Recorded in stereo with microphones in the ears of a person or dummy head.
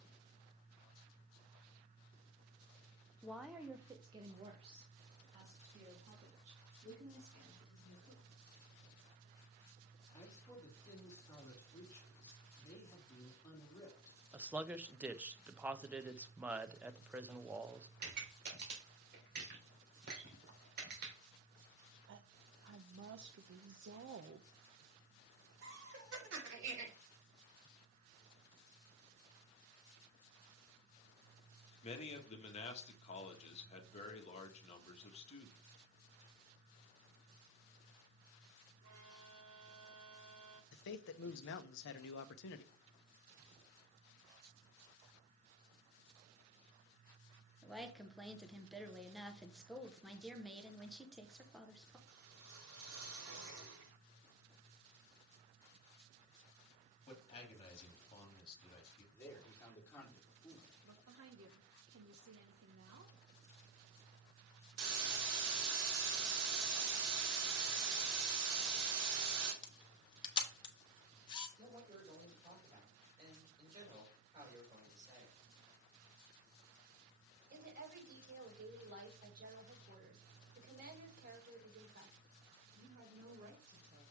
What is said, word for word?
Why are your fits getting worse? Asked Theo Pavlovich, looking askance at his new coat. As for the thin scarlet breeches, they have been unripped. A sluggish ditch deposited its mud at the prison walls. I, I must resolve. Many of the monastic colleges had very large numbers of students. The faith that moves mountains had a new opportunity. The wife complains of him bitterly enough and scolds my dear maiden when she takes her father's part. What agonizing fondness did I feel? There, he found a convict. Ooh. Look behind you. Can you see anything now? Know what you're going to talk about, and in general, how you're going to say it. Into every detail of daily life at general headquarters, the commander's character is impressive. You have no right to say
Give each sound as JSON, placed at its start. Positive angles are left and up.
{"t": 3.2, "sound": "a woman speaking", "side_deg": 10, "distance_m": 0.6}
{"t": 10.1, "sound": "a man speaking", "side_deg": 15, "distance_m": 2.5}
{"t": 14.3, "sound": "a man speaking", "side_deg": -5, "distance_m": 0.6}
{"t": 18.0, "sound": "a pop", "side_deg": -55, "distance_m": 2.5}
{"t": 22.1, "sound": "a woman speaking", "side_deg": -60, "distance_m": 0.6}
{"t": 25.6, "sound": "laughter", "side_deg": -70, "distance_m": 4.5}
{"t": 31.8, "sound": "a man speaking", "side_deg": 35, "distance_m": 1.5}
{"t": 38.8, "sound": "a violin", "side_deg": -65, "distance_m": 1.6}
{"t": 40.7, "sound": "a man speaking", "side_deg": 60, "distance_m": 0.7}
{"t": 47.6, "sound": "a woman speaking", "side_deg": 0, "distance_m": 1.0}
{"t": 52.1, "sound": "a whoosh", "side_deg": -90, "distance_m": 5.0}
{"t": 57.1, "sound": "a man speaking", "side_deg": 30, "distance_m": 2.5}
{"t": 59.1, "sound": "a man speaking", "side_deg": 10, "distance_m": 3.5}
{"t": 60.8, "sound": "a woman speaking", "side_deg": -70, "distance_m": 1.1}
{"t": 64.8, "sound": "a hiss", "side_deg": -85, "distance_m": 2.5}
{"t": 69.6, "sound": "a camera shutter", "side_deg": 25, "distance_m": 1.7}
{"t": 71.6, "sound": "a man speaking", "side_deg": -25, "distance_m": 5.0}
{"t": 77.5, "sound": "a woman speaking", "side_deg": -55, "distance_m": 6.0}
{"t": 82.8, "sound": "a woman speaking", "side_deg": -45, "distance_m": 2.0}